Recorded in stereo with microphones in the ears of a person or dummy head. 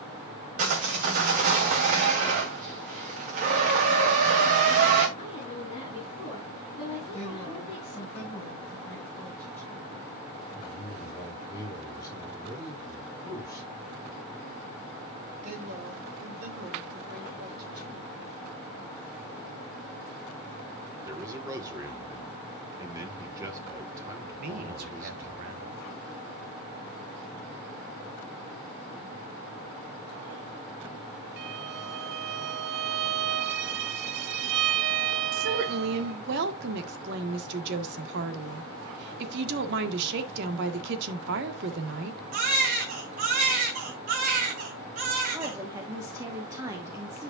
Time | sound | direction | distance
0.6 | sawing | 50° right (ahead or behind) | 2.5 m
5.2 | a woman speaking | 30° left (ahead or behind) | 8.5 m
7.0 | a woman speaking | 10° left (ahead or behind) | 6.5 m
10.5 | a man speaking | 20° left (ahead or behind) | 6.5 m
15.3 | a woman speaking | 50° right (ahead or behind) | 3 m
21.1 | a man speaking | 20° right (ahead or behind) | 1.6 m
24.4 | a man speaking | 60° right (ahead or behind) | 1.2 m
31.4 | a violin | 60° right (ahead or behind) | 0.8 m
35.3 | a woman speaking | 65° right (ahead or behind) | 1.6 m
42.3 | a baby crying | 55° right (ahead or behind) | 2.5 m
45.3 | a woman speaking | 20° right (ahead or behind) | 1.7 m